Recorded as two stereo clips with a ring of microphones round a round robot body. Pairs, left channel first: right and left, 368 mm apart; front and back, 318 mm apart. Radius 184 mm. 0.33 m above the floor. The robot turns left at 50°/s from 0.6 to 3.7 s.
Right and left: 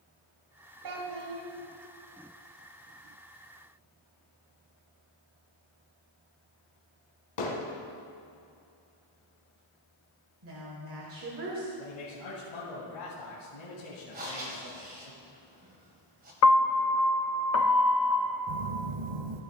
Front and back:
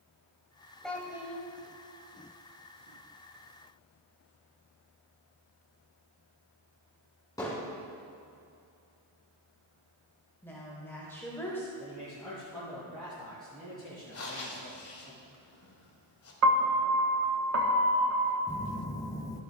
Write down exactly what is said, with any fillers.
Now match your verse. Then he makes an arch tumble of brass box in imitation of famous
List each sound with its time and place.
0.8 s a child speaking: 90° left, 1.6 m; by 1.5 s 55° left, 1.6 m
7.4 s hammering: 80° right, 2 m
10.4 s a woman speaking: 80° left, 1.5 m
11.8 s a man speaking: 85° right, 2.5 m
14.1 s breathing: 30° left, 1.8 m
16.4 s a piano: 140° right, 0.6 m
18.5 s a phone buzzing: 80° left, 0.7 m